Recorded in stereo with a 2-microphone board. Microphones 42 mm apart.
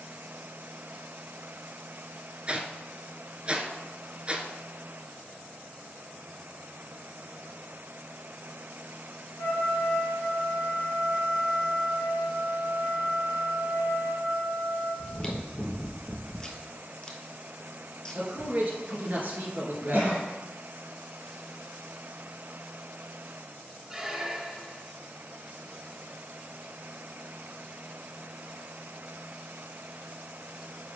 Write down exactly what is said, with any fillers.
So Coleridge putting that sweeper was great.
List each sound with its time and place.
2.5 s a whoosh: 30° right (ahead or behind), 0.6 m
9.4 s a trumpet: 50° left (ahead or behind), 2 m
15.0 s chewing: 20° left (ahead or behind), 1.0 m
18.1 s a man speaking: 40° right (ahead or behind), 1.9 m
19.9 s a cough: 50° right (ahead or behind), 1.9 m
23.9 s a squeak: 15° right (ahead or behind), 0.5 m